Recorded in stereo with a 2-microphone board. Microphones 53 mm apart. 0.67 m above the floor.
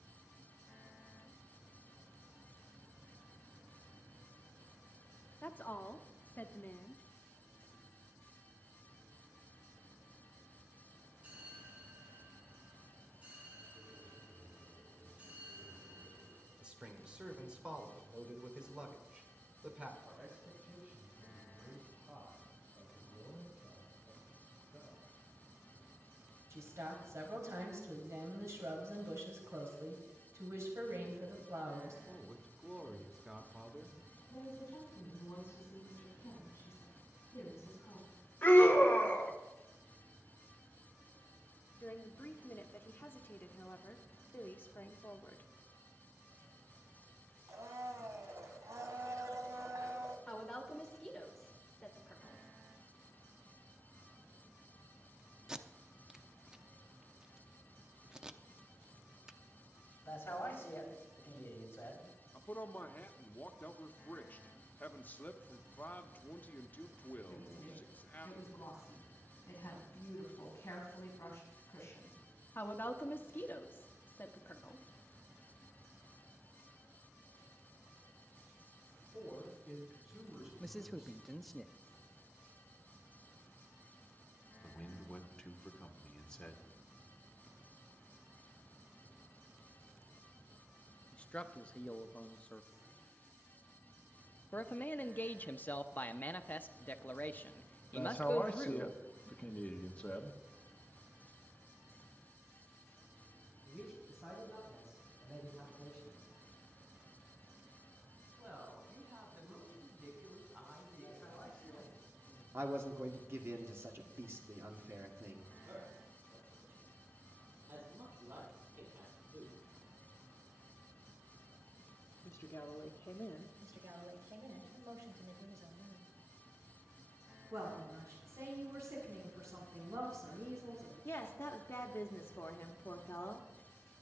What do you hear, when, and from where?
5.4 s a woman speaking: 35° left (ahead or behind), 0.8 m
11.2 s a bell: 25° right (ahead or behind), 4.5 m
16.6 s a man speaking: 20° right (ahead or behind), 2 m
20.0 s a man speaking: 25° right (ahead or behind), 3.5 m
26.5 s a woman speaking: 65° right (ahead or behind), 4 m
32.1 s a man speaking: 5° right (ahead or behind), 1.3 m
34.3 s a woman speaking: 50° left (ahead or behind), 7 m
38.4 s a scream: 30° left (ahead or behind), 2.5 m
41.8 s a woman speaking: 35° left (ahead or behind), 1.2 m
47.5 s a blender: 85° right, 1.6 m
50.3 s a woman speaking: 5° left (ahead or behind), 2.5 m
55.5 s tape being pulled: 15° right (ahead or behind), 0.6 m
60.0 s a man speaking: 40° left (ahead or behind), 4 m
62.3 s a man speaking: 35° left (ahead or behind), 0.9 m
67.3 s a woman speaking: 55° left (ahead or behind), 5 m
72.5 s a woman speaking: 40° left (ahead or behind), 1.1 m
79.1 s a man speaking: 10° right (ahead or behind), 7 m
80.6 s a man speaking: 5° left (ahead or behind), 0.6 m
84.6 s a man speaking: 15° left (ahead or behind), 1.5 m
91.1 s a man speaking: 25° left (ahead or behind), 0.7 m
94.5 s a man speaking: 35° left (ahead or behind), 0.6 m
97.9 s a man speaking: 20° left (ahead or behind), 0.9 m
103.7 s a man speaking: 10° right (ahead or behind), 4 m
108.4 s a woman speaking: 35° right (ahead or behind), 5 m
111.0 s a man speaking: 20° left (ahead or behind), 8.5 m
112.5 s a man speaking: 50° right (ahead or behind), 1.9 m
115.7 s a man speaking: 45° right (ahead or behind), 8 m
122.2 s a woman speaking: 55° left (ahead or behind), 0.9 m
123.6 s a woman speaking: 75° right (ahead or behind), 3 m
127.5 s a woman speaking: 75° right (ahead or behind), 6.5 m
131.1 s a woman speaking: 45° left (ahead or behind), 1.2 m